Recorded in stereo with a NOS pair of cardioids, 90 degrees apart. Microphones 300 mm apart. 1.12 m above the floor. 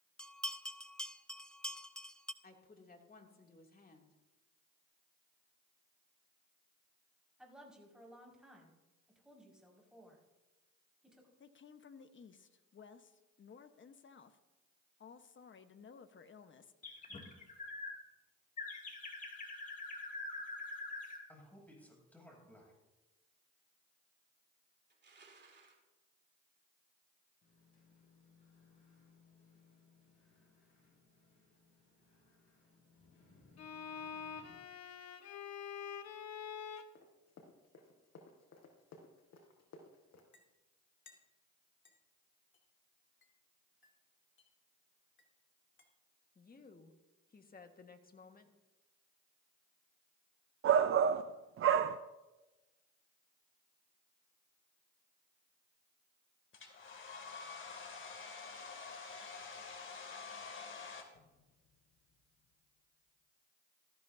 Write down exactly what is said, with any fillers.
I put it at once into his hand. I've loved you for a long time. I told you so before. He took... They came from the east, west, north, and south, all sorry to know of her illness. I hope it's a dark black. You, he said the next moment.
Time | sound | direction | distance
0.2 | a bell | 5° left | 0.6 m
2.4 | a woman speaking | 30° left | 2.5 m
7.4 | a woman speaking | straight ahead | 5.5 m
11.4 | a woman speaking | 40° left | 1.2 m
16.8 | a bird | 25° left | 2.5 m
21.3 | a man speaking | 5° left | 8 m
24.9 | crushing | 35° right | 3.5 m
27.4 | a microwave | 45° left | 7.5 m
33.6 | a violin | 60° left | 1.2 m
37.0 | running footsteps | 60° left | 3.5 m
40.3 | a clink | 40° left | 2.5 m
46.4 | a woman speaking | 30° left | 1.7 m
50.6 | a shout | 45° right | 0.5 m
56.5 | a hair dryer | 40° left | 2.5 m
61.1 | an explosion | 65° left | 2 m